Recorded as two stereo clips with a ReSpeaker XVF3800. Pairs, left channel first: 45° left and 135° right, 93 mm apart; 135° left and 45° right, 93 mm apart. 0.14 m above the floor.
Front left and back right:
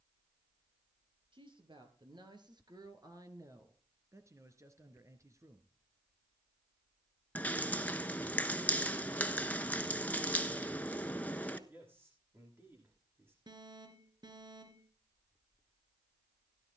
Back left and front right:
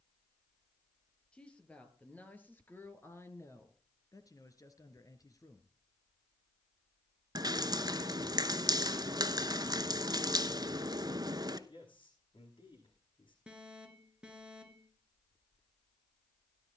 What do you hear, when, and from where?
1.3 s a woman speaking: 150° right, 3.5 m; by 3.8 s 175° left, 2.5 m
4.1 s a man speaking: 175° left, 2.5 m
7.3 s dripping: 25° right, 1.1 m
11.7 s a man speaking: 160° left, 8.5 m
13.5 s an alarm: 120° right, 3 m